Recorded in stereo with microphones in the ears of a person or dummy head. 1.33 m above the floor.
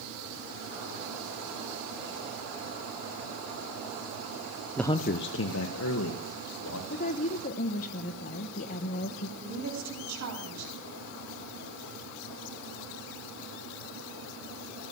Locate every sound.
4.8 s a man speaking: centre (ahead or behind), 0.6 m; by 6.8 s 80° left, 3 m
6.9 s a woman speaking: 50° left (ahead or behind), 1.0 m
9.4 s a woman speaking: 70° right (ahead or behind), 8.5 m